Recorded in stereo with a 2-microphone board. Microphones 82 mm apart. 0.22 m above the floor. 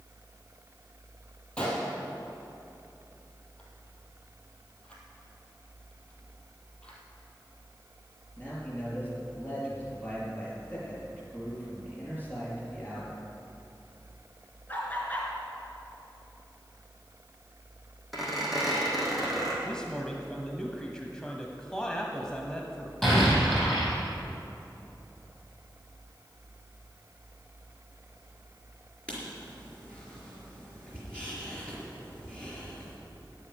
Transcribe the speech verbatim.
Now he noticed that the ledge was divided by a thicket which grew from the inner side to the outer. This morning found the new creature trying to claw apples on that for...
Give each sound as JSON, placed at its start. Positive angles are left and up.
{"t": 1.6, "sound": "a gunshot", "side_deg": 15, "distance_m": 2.5}
{"t": 8.4, "sound": "a man speaking", "side_deg": 20, "distance_m": 4.5}
{"t": 14.7, "sound": "laughter", "side_deg": 20, "distance_m": 3.5}
{"t": 18.1, "sound": "a squeak", "side_deg": 0, "distance_m": 3.5}
{"t": 19.6, "sound": "a man speaking", "side_deg": 10, "distance_m": 1.1}
{"t": 23.0, "sound": "an explosion", "side_deg": 5, "distance_m": 4.5}
{"t": 29.1, "sound": "writing", "side_deg": 15, "distance_m": 4.5}